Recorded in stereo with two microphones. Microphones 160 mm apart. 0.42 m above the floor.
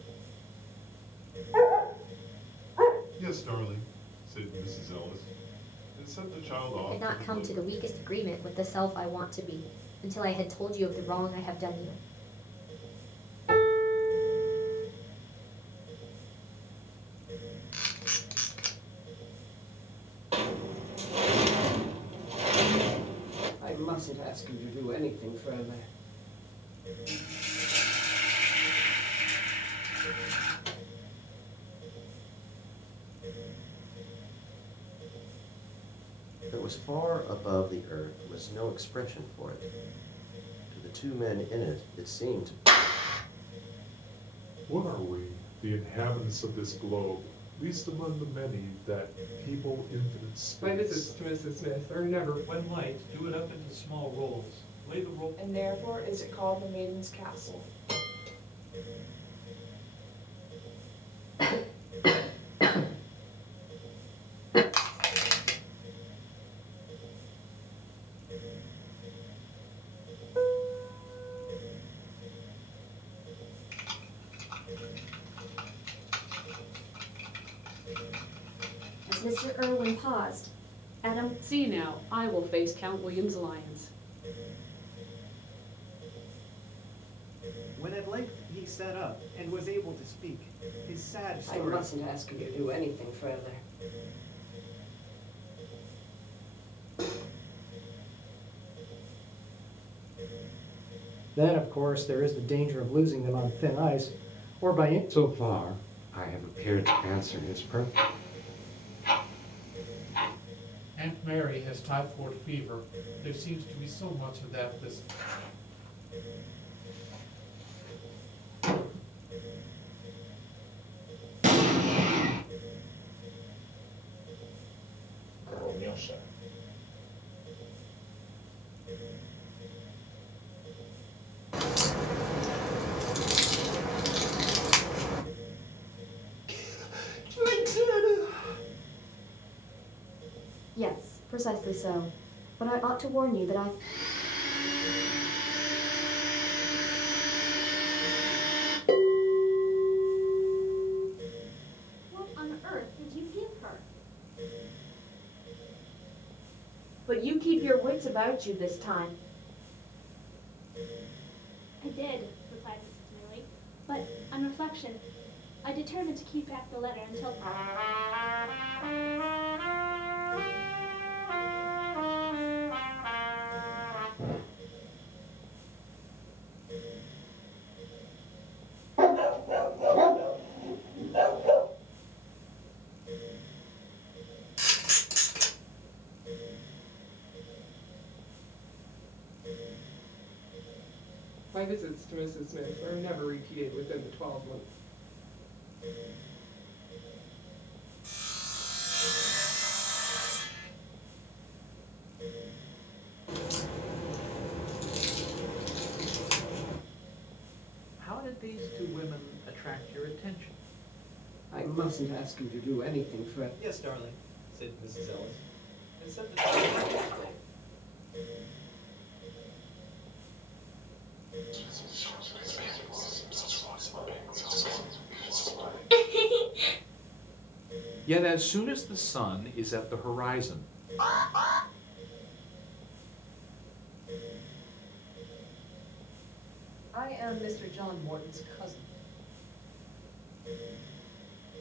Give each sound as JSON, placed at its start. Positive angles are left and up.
{"t": 1.5, "sound": "a dog barking", "side_deg": -10, "distance_m": 0.8}
{"t": 3.2, "sound": "a man speaking", "side_deg": -30, "distance_m": 2.0}
{"t": 6.8, "sound": "a woman speaking", "side_deg": 15, "distance_m": 0.8}
{"t": 13.5, "sound": "a piano", "side_deg": -70, "distance_m": 1.4}
{"t": 17.7, "sound": "a camera shutter", "side_deg": 10, "distance_m": 0.6}
{"t": 20.3, "sound": "a sliding door", "side_deg": -45, "distance_m": 0.5}
{"t": 23.6, "sound": "a man speaking", "side_deg": -30, "distance_m": 1.1}
{"t": 27.1, "sound": "frying", "side_deg": -45, "distance_m": 1.9}
{"t": 30.6, "sound": "a microwave", "side_deg": 40, "distance_m": 0.8}
{"t": 36.5, "sound": "a man speaking", "side_deg": 25, "distance_m": 0.8}
{"t": 42.7, "sound": "a clap", "side_deg": -40, "distance_m": 0.9}
{"t": 44.7, "sound": "a man speaking", "side_deg": -30, "distance_m": 1.5}
{"t": 50.6, "sound": "a woman speaking", "side_deg": -15, "distance_m": 2.5}
{"t": 52.5, "sound": "a man speaking", "side_deg": 45, "distance_m": 2.0}
{"t": 55.4, "sound": "a woman speaking", "side_deg": -15, "distance_m": 2.0}
{"t": 57.9, "sound": "a bell", "side_deg": -40, "distance_m": 1.1}
{"t": 61.4, "sound": "a cough", "side_deg": 30, "distance_m": 0.9}
{"t": 64.7, "sound": "crushing", "side_deg": 20, "distance_m": 0.9}
{"t": 70.3, "sound": "a piano", "side_deg": -20, "distance_m": 0.6}
{"t": 73.7, "sound": "keys jangling", "side_deg": -20, "distance_m": 2.0}
{"t": 79.1, "sound": "a woman speaking", "side_deg": 35, "distance_m": 1.6}
{"t": 81.4, "sound": "a woman speaking", "side_deg": -10, "distance_m": 1.0}
{"t": 87.8, "sound": "a man speaking", "side_deg": -15, "distance_m": 0.9}
{"t": 91.5, "sound": "a man speaking", "side_deg": 50, "distance_m": 2.0}
{"t": 97.0, "sound": "cutlery clinking", "side_deg": 25, "distance_m": 1.2}
{"t": 101.4, "sound": "a man speaking", "side_deg": -15, "distance_m": 0.8}
{"t": 105.1, "sound": "a man speaking", "side_deg": 15, "distance_m": 0.9}
{"t": 106.8, "sound": "ticking", "side_deg": 80, "distance_m": 0.8}
{"t": 111.0, "sound": "a man speaking", "side_deg": 60, "distance_m": 2.0}
{"t": 115.1, "sound": "a zipper", "side_deg": -40, "distance_m": 1.9}
{"t": 121.4, "sound": "an explosion", "side_deg": -50, "distance_m": 0.8}
{"t": 125.4, "sound": "a man speaking", "side_deg": 20, "distance_m": 1.0}
{"t": 131.5, "sound": "a crack", "side_deg": -5, "distance_m": 0.8}
{"t": 136.5, "sound": "a sneeze", "side_deg": -25, "distance_m": 0.8}
{"t": 140.8, "sound": "a woman speaking", "side_deg": 20, "distance_m": 1.3}
{"t": 143.8, "sound": "a blender", "side_deg": 70, "distance_m": 1.2}
{"t": 148.9, "sound": "a bell", "side_deg": 75, "distance_m": 0.9}
{"t": 152.1, "sound": "a woman speaking", "side_deg": -30, "distance_m": 1.4}
{"t": 157.1, "sound": "a woman speaking", "side_deg": -25, "distance_m": 1.3}
{"t": 161.8, "sound": "a woman speaking", "side_deg": 25, "distance_m": 1.1}
{"t": 167.4, "sound": "a trumpet", "side_deg": -35, "distance_m": 2.0}
{"t": 174.2, "sound": "a thud", "side_deg": 0, "distance_m": 1.7}
{"t": 179.0, "sound": "a dog barking", "side_deg": -50, "distance_m": 0.6}
{"t": 184.6, "sound": "a camera shutter", "side_deg": -15, "distance_m": 2.5}
{"t": 191.5, "sound": "a woman speaking", "side_deg": -25, "distance_m": 1.3}
{"t": 198.0, "sound": "sawing", "side_deg": 15, "distance_m": 1.7}
{"t": 203.3, "sound": "a crack", "side_deg": 40, "distance_m": 0.8}
{"t": 208.0, "sound": "a man speaking", "side_deg": 10, "distance_m": 1.0}
{"t": 211.5, "sound": "a man speaking", "side_deg": -5, "distance_m": 0.9}
{"t": 213.6, "sound": "a man speaking", "side_deg": -55, "distance_m": 2.0}
{"t": 216.4, "sound": "a splash", "side_deg": -45, "distance_m": 1.4}
{"t": 221.5, "sound": "whispering", "side_deg": -35, "distance_m": 1.0}
{"t": 225.9, "sound": "a giggle", "side_deg": 35, "distance_m": 1.4}
{"t": 228.1, "sound": "a man speaking", "side_deg": 10, "distance_m": 0.8}
{"t": 231.0, "sound": "an alarm", "side_deg": 20, "distance_m": 2.0}
{"t": 236.9, "sound": "a woman speaking", "side_deg": -25, "distance_m": 2.5}